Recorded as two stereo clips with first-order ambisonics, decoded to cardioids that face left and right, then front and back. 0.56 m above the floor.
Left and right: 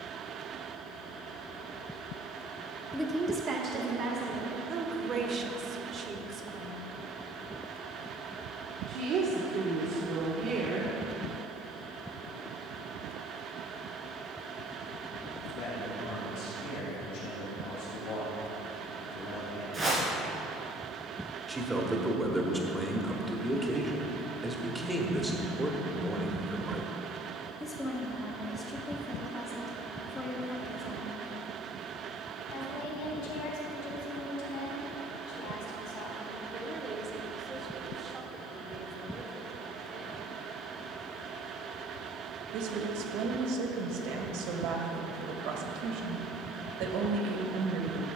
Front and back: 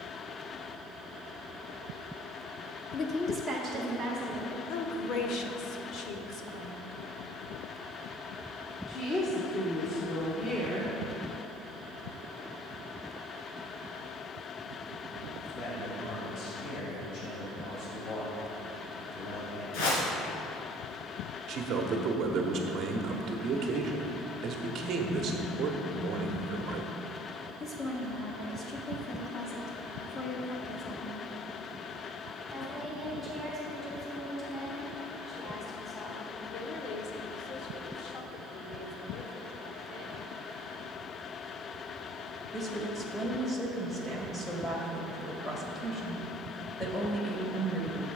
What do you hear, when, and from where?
2.9 s a woman speaking: 15° left, 0.9 m; by 4.6 s 115° right, 2.5 m
4.7 s a woman speaking: 35° right, 1.3 m
8.9 s a woman speaking: 65° right, 1.4 m
15.4 s a man speaking: 50° left, 4 m
19.7 s a whoosh: 20° right, 3 m
21.5 s a man speaking: 165° right, 1.2 m
27.6 s a woman speaking: 30° left, 1.0 m
32.5 s a woman speaking: 75° left, 3.5 m
36.5 s a woman speaking: 25° right, 1.6 m
42.5 s a woman speaking: 80° right, 2.0 m